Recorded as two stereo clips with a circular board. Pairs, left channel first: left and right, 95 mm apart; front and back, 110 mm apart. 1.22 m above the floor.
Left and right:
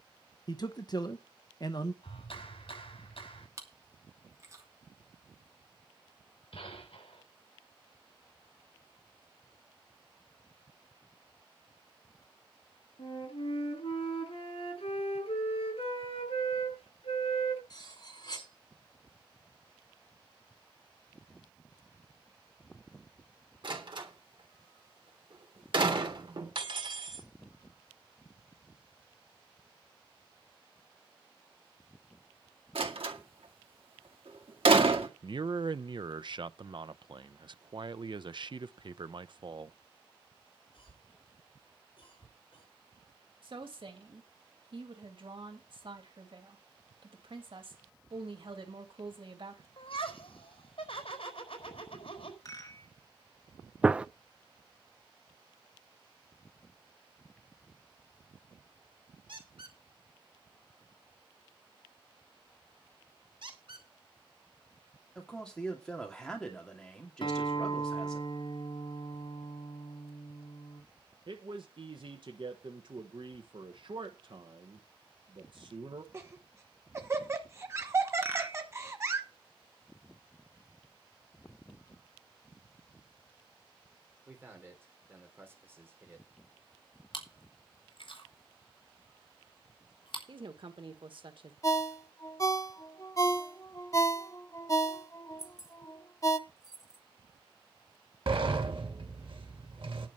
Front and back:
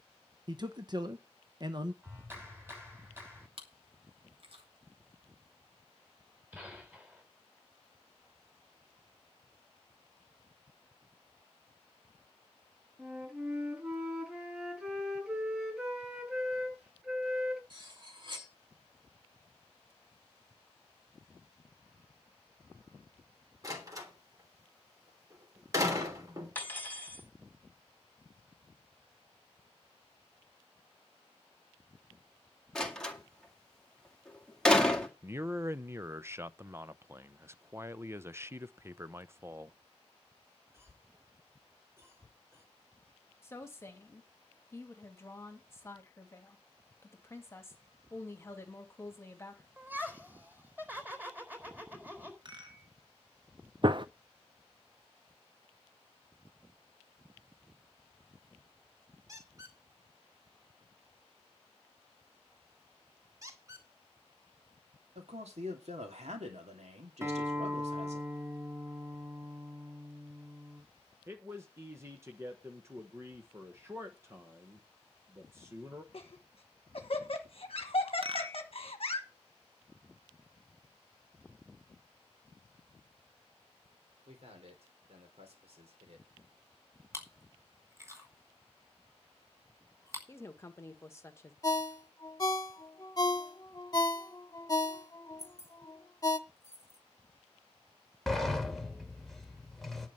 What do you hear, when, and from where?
0.5 s a man speaking: 130° left, 0.9 m
2.0 s a clap: 110° left, 6 m
3.6 s chewing: 145° right, 2.5 m
6.5 s a gunshot: 105° left, 5.5 m
13.0 s a flute: 100° left, 6.5 m
17.7 s cutlery clinking: 135° left, 7 m
23.6 s a door slam: 120° right, 3 m
26.6 s cutlery clinking: 70° right, 3 m
32.8 s a door slam: 80° right, 2 m
35.2 s a man speaking: 115° right, 0.6 m
40.7 s a cough: 115° left, 4.5 m
43.4 s a woman speaking: 65° right, 2.5 m
49.8 s laughter: 105° left, 4 m
52.5 s a rattle: 135° left, 1.6 m
53.8 s a gunshot: 165° right, 0.6 m
59.3 s a squeak: 120° right, 4 m
65.2 s a man speaking: 175° left, 2.5 m
67.2 s a guitar: 115° left, 2.5 m
71.3 s a man speaking: 115° right, 1.2 m
76.1 s laughter: 30° right, 1.2 m
78.2 s a rattle: 155° right, 0.8 m
84.3 s a man speaking: 155° right, 3.5 m
87.1 s chewing: 115° left, 4 m
90.3 s a woman speaking: 65° right, 1.7 m
91.6 s a ringtone: 45° left, 1.0 m
95.4 s keys jangling: 175° right, 2 m
98.3 s a sliding door: 85° right, 1.6 m